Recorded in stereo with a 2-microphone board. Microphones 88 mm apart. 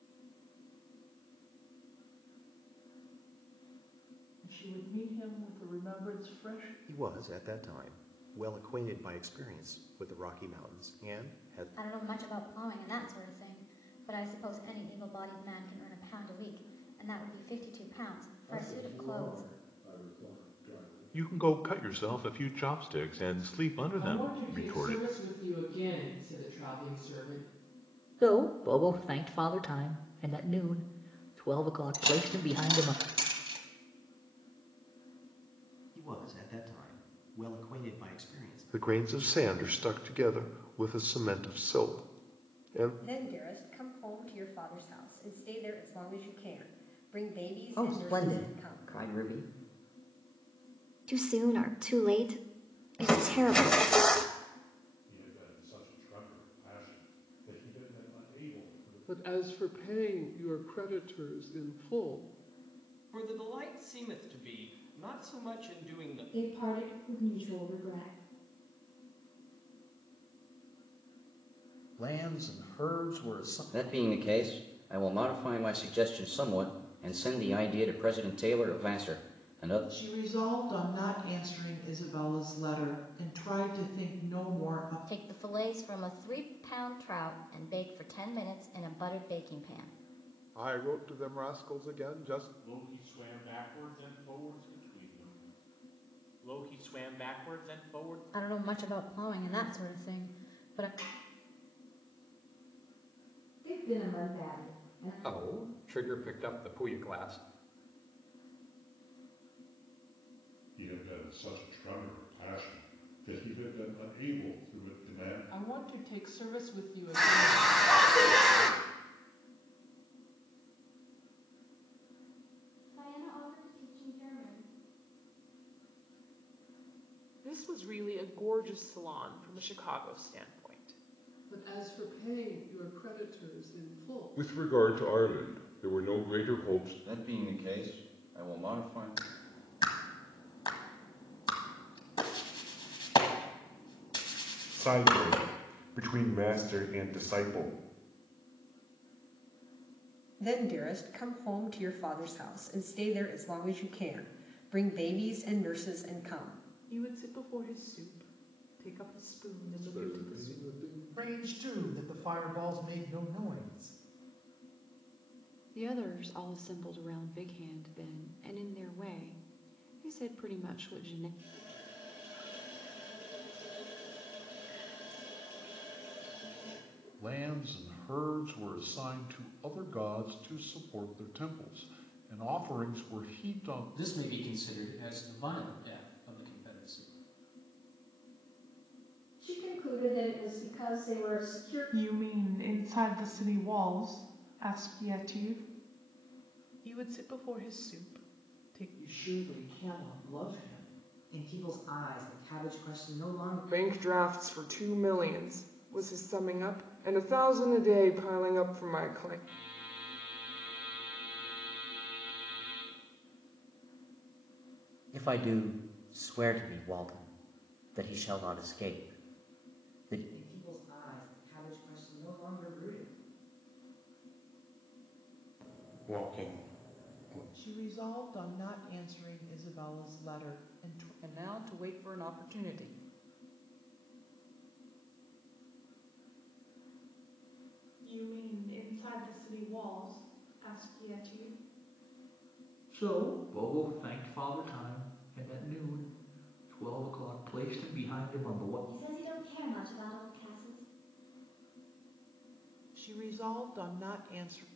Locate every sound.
4.4 s a woman speaking: 40° left (ahead or behind), 3 m; by 6.8 s 10° left (ahead or behind), 2.5 m
6.9 s a man speaking: 35° right (ahead or behind), 0.9 m
11.8 s a woman speaking: 40° left (ahead or behind), 1.8 m
18.5 s a man speaking: 60° left (ahead or behind), 5 m
21.1 s a man speaking: 15° left (ahead or behind), 0.8 m
24.0 s a woman speaking: 80° left, 7.5 m
28.2 s a man speaking: 5° left (ahead or behind), 0.8 m
31.9 s a dropped coin: 75° right (ahead or behind), 1.3 m
36.0 s a man speaking: 5° left (ahead or behind), 3.5 m
38.7 s a man speaking: 20° right (ahead or behind), 0.8 m
43.0 s a woman speaking: 20° left (ahead or behind), 2.5 m
47.8 s a man speaking: 40° left (ahead or behind), 1.7 m
51.1 s a woman speaking: 10° right (ahead or behind), 0.8 m
53.0 s crushing: 10° left (ahead or behind), 1.1 m
55.1 s a man speaking: 45° left (ahead or behind), 9 m
59.1 s a woman speaking: 20° left (ahead or behind), 0.8 m
63.1 s a man speaking: 5° right (ahead or behind), 3 m
66.3 s a woman speaking: 75° left (ahead or behind), 6 m
72.0 s a man speaking: 40° left (ahead or behind), 1.5 m
73.7 s a man speaking: 10° right (ahead or behind), 1.1 m
79.9 s a woman speaking: 55° left (ahead or behind), 4 m
85.1 s a woman speaking: 45° left (ahead or behind), 1.2 m
90.5 s a man speaking: 20° right (ahead or behind), 0.9 m
92.6 s a man speaking: 70° left (ahead or behind), 7.5 m
96.4 s a man speaking: 15° left (ahead or behind), 1.6 m
98.3 s a woman speaking: 50° left (ahead or behind), 1.2 m
101.0 s a snare drum: 45° left (ahead or behind), 6.5 m
103.6 s a woman speaking: 65° left (ahead or behind), 4.5 m
105.2 s a man speaking: centre (ahead or behind), 1.3 m
110.8 s a man speaking: 80° left, 5.5 m
115.5 s a woman speaking: 60° left (ahead or behind), 1.9 m
117.1 s a scream: centre (ahead or behind), 2.5 m
123.0 s a woman speaking: 30° left (ahead or behind), 3 m
127.4 s a woman speaking: 20° right (ahead or behind), 1.0 m
131.5 s a woman speaking: 45° left (ahead or behind), 4 m
134.4 s a man speaking: 40° left (ahead or behind), 1.0 m
137.1 s a man speaking: 40° right (ahead or behind), 1.9 m
139.2 s a clap: 65° left (ahead or behind), 1.6 m
144.8 s a man speaking: 25° right (ahead or behind), 1.8 m
150.4 s a woman speaking: centre (ahead or behind), 1.9 m
156.9 s a woman speaking: 25° left (ahead or behind), 1.5 m
159.7 s a man speaking: 15° right (ahead or behind), 5.5 m
161.2 s a man speaking: 55° right (ahead or behind), 2.5 m
165.8 s a woman speaking: 10° left (ahead or behind), 1.1 m
171.4 s a running tap: 25° right (ahead or behind), 6 m
177.2 s a man speaking: 20° right (ahead or behind), 1.5 m
183.9 s a man speaking: 55° left (ahead or behind), 3 m
189.4 s a woman speaking: 60° left (ahead or behind), 3 m
191.9 s a woman speaking: 45° right (ahead or behind), 2 m
196.8 s a woman speaking: 10° left (ahead or behind), 1.5 m
199.0 s a woman speaking: 75° left (ahead or behind), 8 m
201.3 s a man speaking: 55° left (ahead or behind), 4.5 m
203.7 s a woman speaking: 35° right (ahead or behind), 1.0 m
209.5 s a buzzer: 20° right (ahead or behind), 6 m
215.1 s a man speaking: 35° right (ahead or behind), 1.3 m
220.3 s a man speaking: 50° left (ahead or behind), 7.5 m
225.6 s footsteps: 15° left (ahead or behind), 3.5 m; by 227.4 s 10° right (ahead or behind), 3 m
227.5 s a woman speaking: 55° left (ahead or behind), 1.3 m
231.2 s a woman speaking: 40° right (ahead or behind), 1.5 m
238.0 s a woman speaking: 80° left, 5.5 m
242.9 s a man speaking: 20° left (ahead or behind), 4 m
248.9 s a woman speaking: 80° left, 6.5 m
253.0 s a woman speaking: 25° right (ahead or behind), 1.3 m